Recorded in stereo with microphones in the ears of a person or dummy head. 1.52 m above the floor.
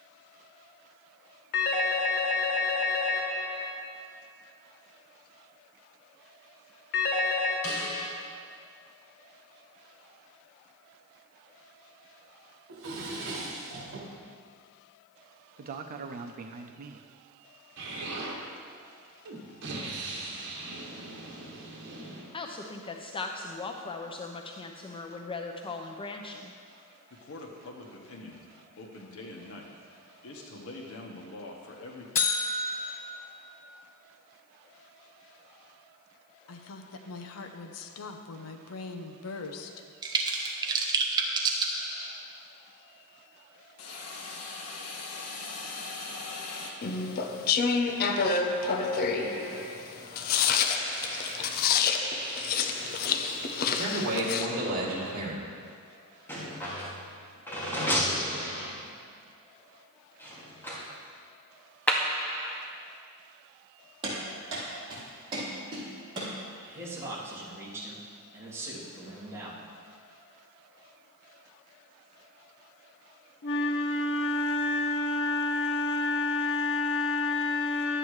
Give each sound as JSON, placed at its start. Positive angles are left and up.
{"t": 1.5, "sound": "a phone ringing", "side_deg": 50, "distance_m": 1.6}
{"t": 7.6, "sound": "a snare drum", "side_deg": 60, "distance_m": 4.0}
{"t": 12.7, "sound": "a drawer", "side_deg": -60, "distance_m": 2.0}
{"t": 15.6, "sound": "a man speaking", "side_deg": -45, "distance_m": 0.7}
{"t": 17.8, "sound": "an explosion", "side_deg": -60, "distance_m": 1.9}
{"t": 22.3, "sound": "a woman speaking", "side_deg": 25, "distance_m": 0.8}
{"t": 27.1, "sound": "a man speaking", "side_deg": 70, "distance_m": 1.2}
{"t": 32.1, "sound": "a buzzer", "side_deg": 35, "distance_m": 2.5}
{"t": 36.5, "sound": "a woman speaking", "side_deg": 80, "distance_m": 0.8}
{"t": 40.0, "sound": "a crack", "side_deg": -20, "distance_m": 0.9}
{"t": 43.8, "sound": "a hiss", "side_deg": 85, "distance_m": 1.1}
{"t": 46.8, "sound": "chewing", "side_deg": 50, "distance_m": 0.8}
{"t": 53.6, "sound": "a man speaking", "side_deg": -50, "distance_m": 3.0}
{"t": 56.3, "sound": "a rattle", "side_deg": 10, "distance_m": 2.0}
{"t": 61.9, "sound": "a clap", "side_deg": 5, "distance_m": 1.9}
{"t": 64.0, "sound": "running footsteps", "side_deg": -30, "distance_m": 3.0}
{"t": 66.6, "sound": "a man speaking", "side_deg": -15, "distance_m": 3.0}
{"t": 73.4, "sound": "a flute", "side_deg": 60, "distance_m": 0.6}